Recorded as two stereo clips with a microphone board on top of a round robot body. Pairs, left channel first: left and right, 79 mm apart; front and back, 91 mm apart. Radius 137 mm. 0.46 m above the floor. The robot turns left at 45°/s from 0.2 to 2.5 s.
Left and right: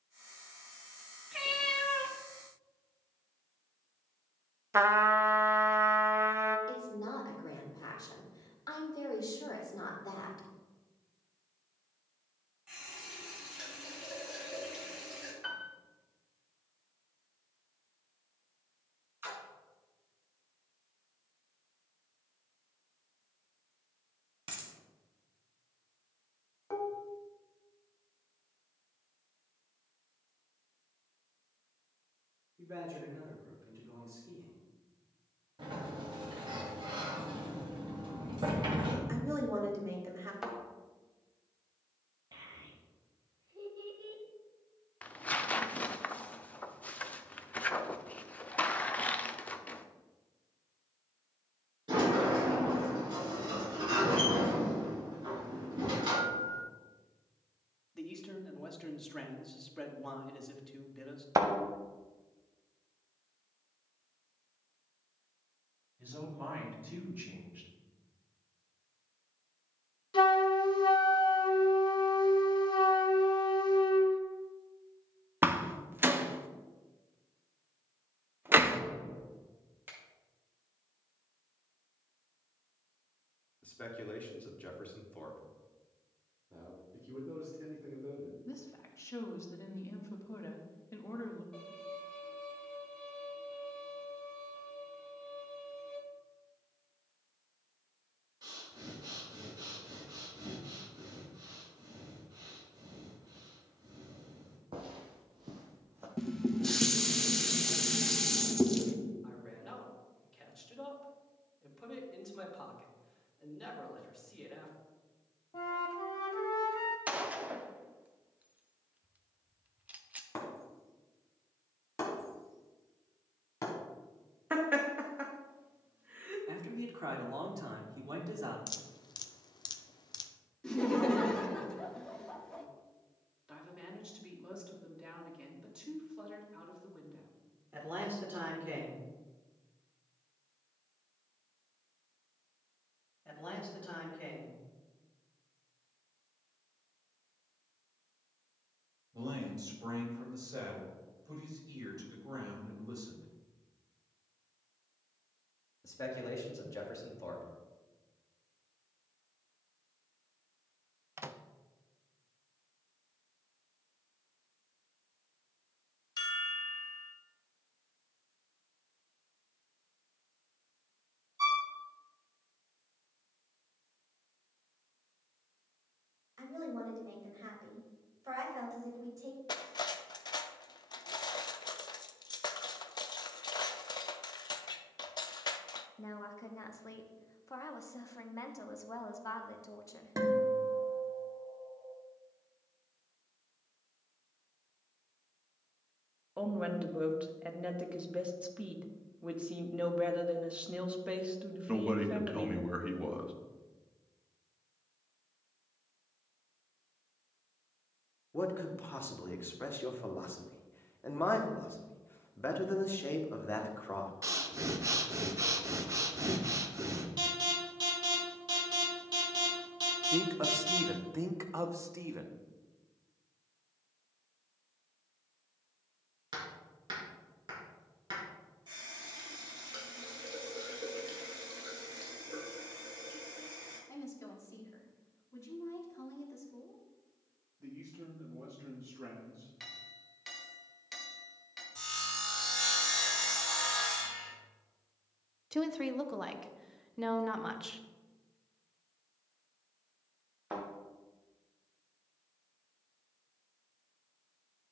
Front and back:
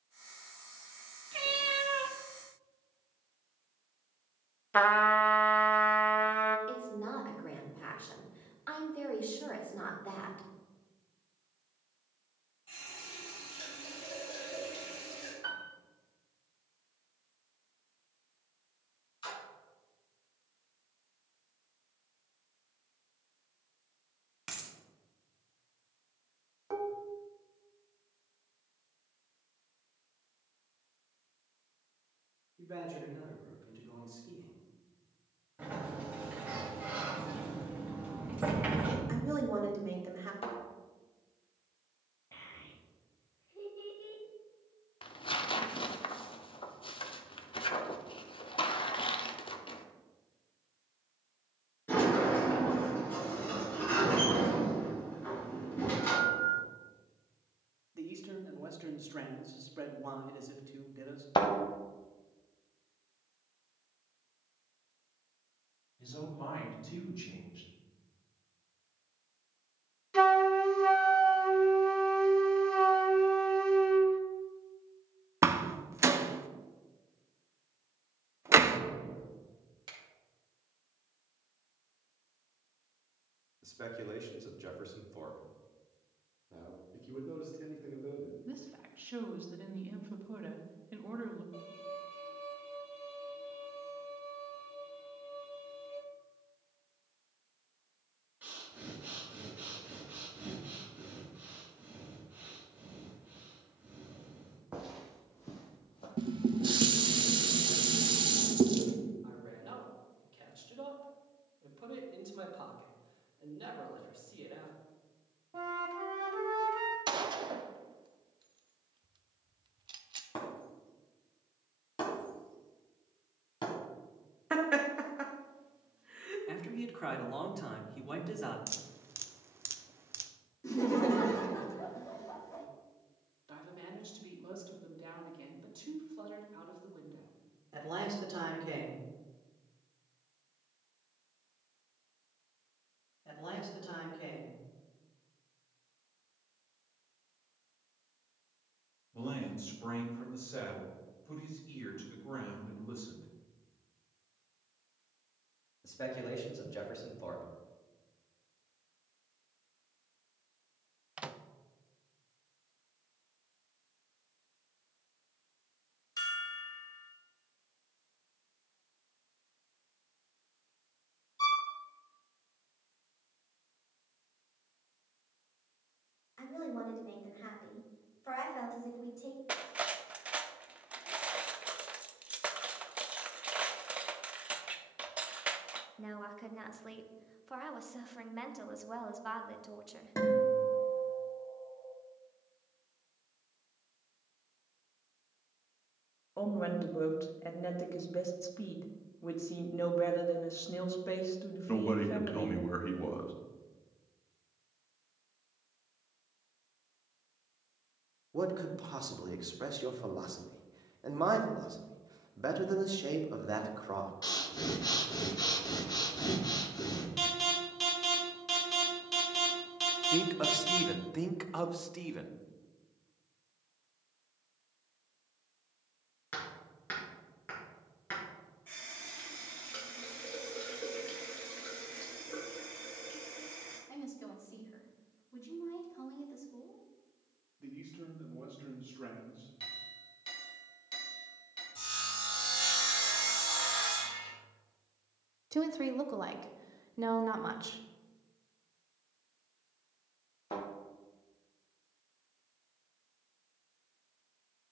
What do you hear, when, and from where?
1.3 s a cat meowing: 170° right, 1.2 m; by 2.2 s 150° left, 1.2 m
4.7 s a trumpet: 60° right, 0.7 m
6.7 s a woman speaking: 65° left, 2.5 m
12.7 s a running tap: 10° right, 3.5 m
15.4 s a piano: 170° right, 1.8 m
19.2 s a splash: 30° right, 3 m
24.5 s a dropped coin: 95° right, 1.5 m
26.7 s dishes clattering: 130° left, 0.8 m
32.6 s a man speaking: 130° right, 2.5 m
35.6 s a sliding door: 110° right, 1.5 m
39.1 s a woman speaking: 130° right, 1.8 m
40.4 s a thud: 5° right, 1.6 m
42.3 s a child speaking: 55° right, 1.8 m
45.0 s tearing paper: 20° left, 0.6 m
51.9 s a sliding door: 70° right, 3 m
58.0 s a man speaking: 170° left, 1.4 m
61.4 s a thud: 40° right, 0.7 m
66.0 s a man speaking: 25° right, 3 m
70.1 s a flute: 80° left, 0.7 m
75.4 s a door slam: 135° right, 0.7 m
79.9 s a finger snap: 150° right, 2 m
83.6 s a man speaking: 150° left, 1.7 m
86.5 s a man speaking: 125° right, 1.9 m
88.5 s a woman speaking: 120° left, 1.4 m
91.5 s a violin: 10° left, 2.5 m
98.4 s breathing: 110° right, 2 m
104.7 s footsteps: 105° right, 1.1 m; by 106.1 s 25° right, 1.1 m
106.2 s dishes clattering: 175° left, 0.6 m
109.2 s a man speaking: 175° left, 1.9 m
115.5 s a flute: 130° left, 0.5 m
117.1 s a gunshot: 160° right, 0.7 m
120.3 s breaking glass: 35° left, 1.6 m
124.5 s laughter: 120° right, 1.2 m
126.5 s a man speaking: 90° right, 1.9 m
128.7 s dripping: 115° left, 0.6 m
130.6 s laughter: 15° left, 1.3 m
133.5 s a woman speaking: 165° right, 2 m
137.7 s a man speaking: 150° right, 2 m
143.2 s a man speaking: 20° left, 3 m
149.1 s a man speaking: 60° right, 3.5 m
155.8 s a man speaking: 50° left, 2.0 m
161.2 s a microwave: 115° right, 0.5 m
166.2 s a chime: 50° left, 0.7 m
171.4 s a violin: 45° right, 3.5 m
176.4 s a woman speaking: 55° right, 3.5 m
179.5 s cutlery clinking: 105° left, 0.5 m
186.0 s a woman speaking: 90° left, 1.1 m
190.2 s a guitar: 55° right, 1.0 m
196.4 s a woman speaking: 30° right, 1.2 m
201.7 s a man speaking: 30° right, 1.2 m
208.3 s a man speaking: 145° left, 1.1 m
214.2 s breathing: 40° right, 0.8 m
217.2 s an alarm: 90° right, 3 m
220.1 s a man speaking: 95° right, 0.9 m
226.3 s hammering: 70° right, 3 m
228.7 s a running tap: 70° right, 2 m
233.9 s a woman speaking: 50° left, 2.0 m
237.6 s a man speaking: 120° right, 1.4 m
239.6 s a clink: straight ahead, 1.8 m
241.8 s sawing: 5° left, 3.5 m
245.5 s a woman speaking: 170° right, 0.8 m
250.5 s a thud: 20° right, 3 m